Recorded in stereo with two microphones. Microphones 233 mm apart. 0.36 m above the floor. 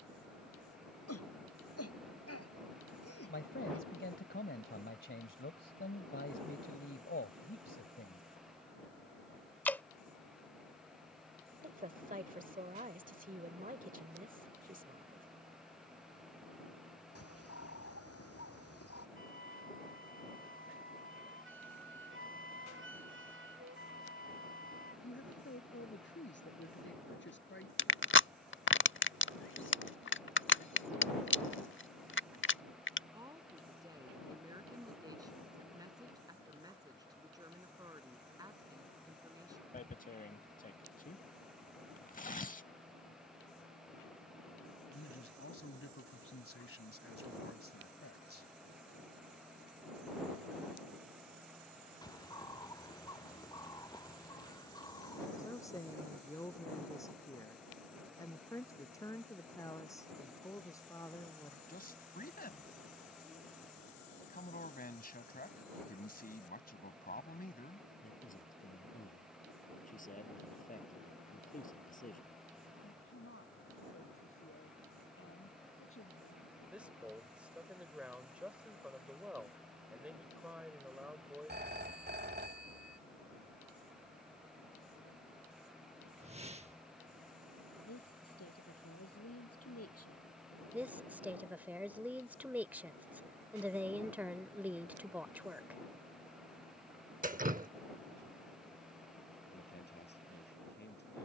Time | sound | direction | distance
1.1 | a shout | 80° left | ?
3.3 | a man speaking | 50° left (ahead or behind) | ?
9.7 | dripping | 5° left (ahead or behind) | ?
11.6 | a woman speaking | 35° right (ahead or behind) | ?
17.1 | a bird | 75° left (ahead or behind) | ?
19.2 | a flute | 55° right (ahead or behind) | ?
25.0 | a man speaking | 50° left (ahead or behind) | ?
27.8 | crushing | 55° left (ahead or behind) | ?
33.1 | a woman speaking | 15° right (ahead or behind) | ?
39.7 | tearing paper | 35° left (ahead or behind) | ?
44.9 | a man speaking | 65° left (ahead or behind) | ?
52.0 | a bird | 15° left (ahead or behind) | ?
55.4 | a woman speaking | 15° left (ahead or behind) | ?
61.7 | a man speaking | 40° left (ahead or behind) | ?
68.0 | a man speaking | 35° left (ahead or behind) | ?
72.8 | a woman speaking | 60° left (ahead or behind) | ?
76.7 | a man speaking | 5° right (ahead or behind) | ?
81.5 | a phone ringing | 40° right (ahead or behind) | ?
86.1 | a whoosh | 25° right (ahead or behind) | ?
87.8 | a woman speaking | 75° left (ahead or behind) | ?
90.7 | a woman speaking | 5° right (ahead or behind) | ?
97.2 | dripping | 35° right (ahead or behind) | ?
99.5 | a man speaking | 45° left (ahead or behind) | ?